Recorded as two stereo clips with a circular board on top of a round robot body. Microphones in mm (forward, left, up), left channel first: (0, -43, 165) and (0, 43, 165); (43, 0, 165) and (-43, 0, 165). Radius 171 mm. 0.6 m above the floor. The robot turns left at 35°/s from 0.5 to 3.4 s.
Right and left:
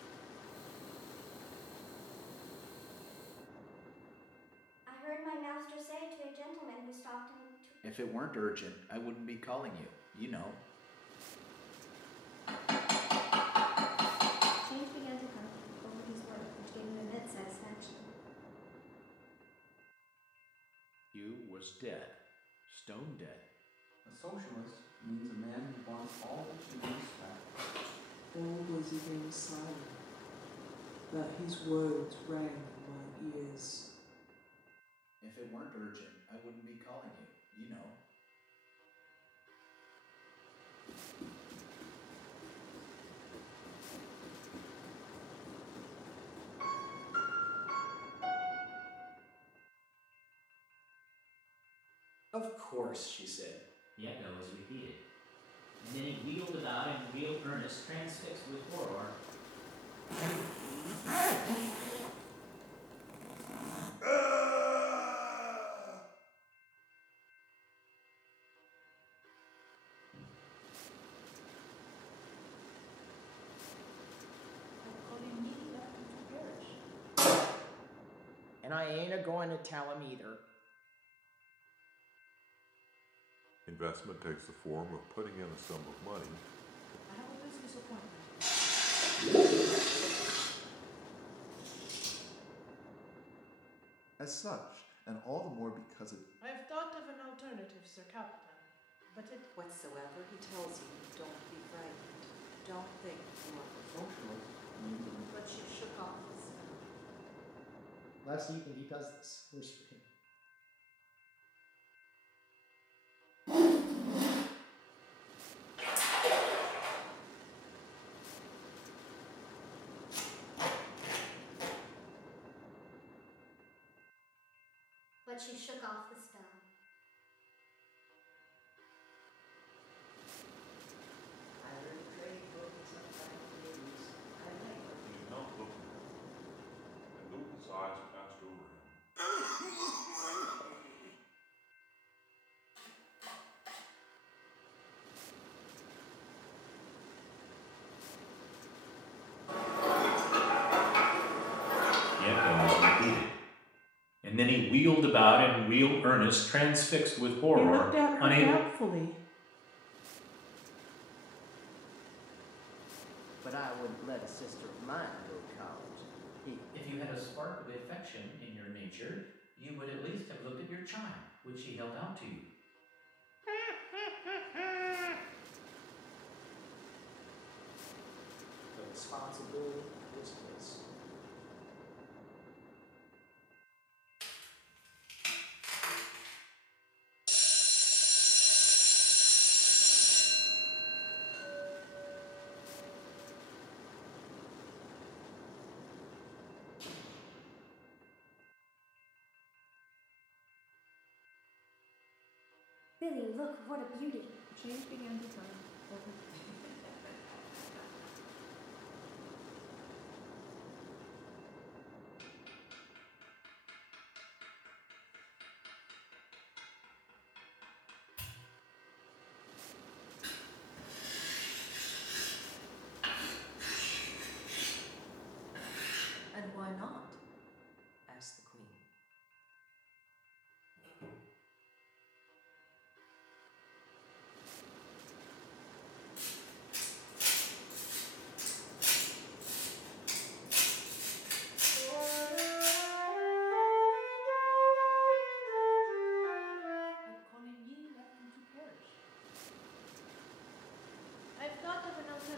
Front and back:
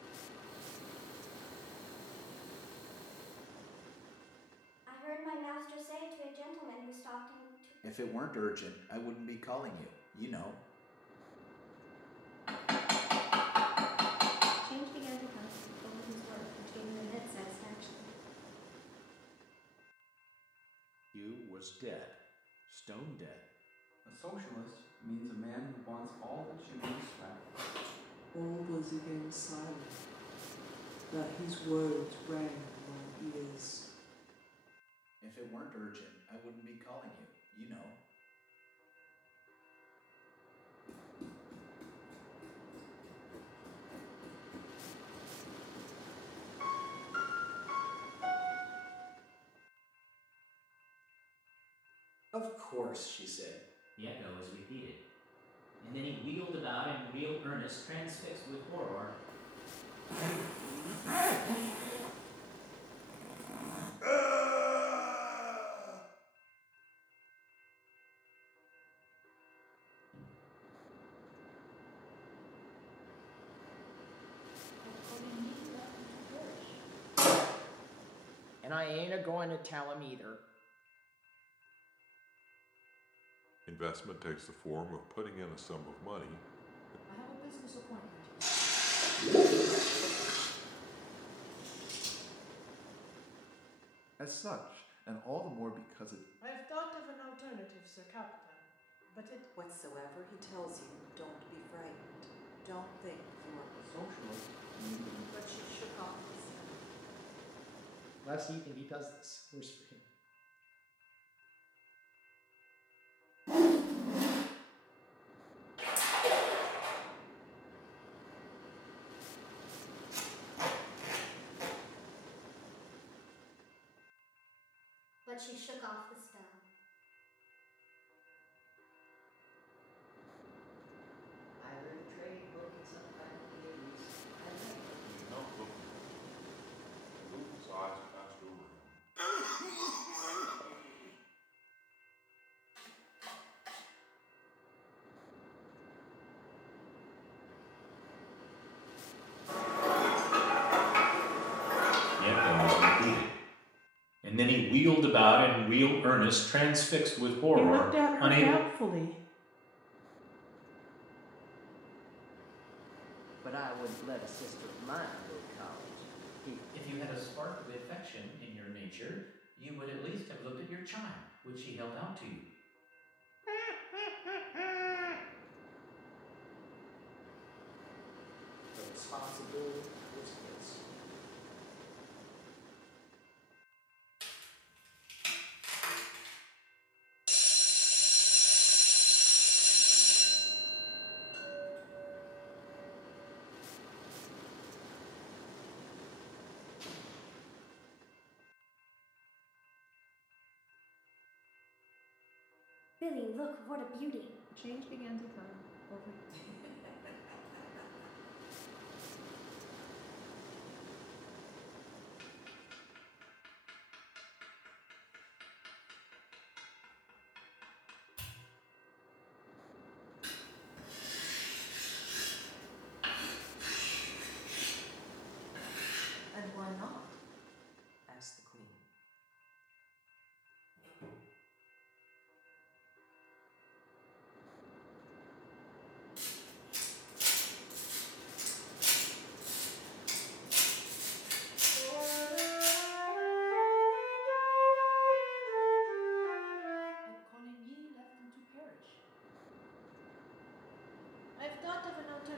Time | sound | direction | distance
4.9 | a woman speaking | 170° left | 2.0 m
7.8 | a man speaking | 25° right | 0.6 m
12.5 | hammering | 110° right | 1.5 m
14.6 | a woman speaking | 120° right | 0.9 m
21.1 | a man speaking | 155° right | 0.7 m
24.1 | a man speaking | 115° right | 1.8 m
26.8 | footsteps | 115° right | 1.0 m
28.3 | a woman speaking | 70° right | 1.4 m
35.2 | a man speaking | 85° right | 1.4 m
40.9 | running footsteps | 125° right | 1.2 m
46.6 | a piano | 145° left | 1.3 m
52.3 | a man speaking | 175° left | 1.3 m
54.0 | a man speaking | 135° left | 1.4 m
59.3 | a zipper | straight behind | 0.7 m
64.0 | a shout | 45° right | 1.0 m
70.1 | a cupboard door | 155° left | 1.5 m
74.8 | a woman speaking | 145° left | 0.9 m
77.2 | a door slam | 135° left | 1.1 m
78.6 | a woman speaking | 125° left | 0.6 m
83.7 | a man speaking | 85° left | 0.5 m
87.1 | a woman speaking | straight ahead | 1.1 m
88.4 | a toilet flushing | 160° left | 1.3 m
91.5 | scissors | 155° left | 1.7 m
94.2 | a man speaking | 120° right | 0.6 m
96.4 | a woman speaking | 10° left | 1.0 m
99.6 | a woman speaking | 15° right | 1.0 m
103.8 | a man speaking | 165° right | 1.9 m
105.3 | a woman speaking | 45° right | 0.9 m
108.2 | a man speaking | 95° right | 0.7 m
113.5 | a whoosh | 125° left | 0.8 m
115.8 | a splash | 175° left | 2.0 m
120.1 | tape being pulled | 130° right | 0.7 m
125.3 | a woman speaking | 170° left | 1.5 m
131.6 | a man speaking | 140° left | 1.6 m
135.0 | a man speaking | 165° right | 1.7 m
139.2 | a cough | 55° right | 0.9 m
142.8 | chopping | 100° right | 1.0 m
149.5 | dishes clattering | 120° right | 1.2 m
152.2 | a man speaking | 150° right | 1.1 m
157.6 | a woman speaking | 130° right | 0.6 m
163.4 | a woman speaking | 135° right | 0.7 m
166.7 | a man speaking | 150° right | 1.8 m
173.5 | laughter | 30° right | 0.8 m
178.8 | a man speaking | 60° right | 0.8 m
184.2 | a crack | 170° right | 1.5 m
187.3 | a bell | 105° right | 1.4 m
191.3 | a chime | 175° right | 2.0 m
196.8 | an explosion | 100° right | 0.8 m
203.0 | a woman speaking | 55° right | 0.9 m
204.5 | a woman speaking | 55° right | 0.6 m
206.3 | a giggle | 165° right | 2 m
212.2 | ticking | 100° right | 0.9 m
218.2 | a pop | 160° right | 1.6 m
220.2 | writing | 165° right | 2.5 m
226.3 | a woman speaking | 175° right | 1.1 m
230.8 | a squeak | 150° left | 2.0 m
236.2 | a camera shutter | 160° right | 2 m
241.8 | a flute | 175° left | 1.6 m
247.1 | a woman speaking | 155° right | 1.2 m
251.4 | a woman speaking | 165° right | 1.1 m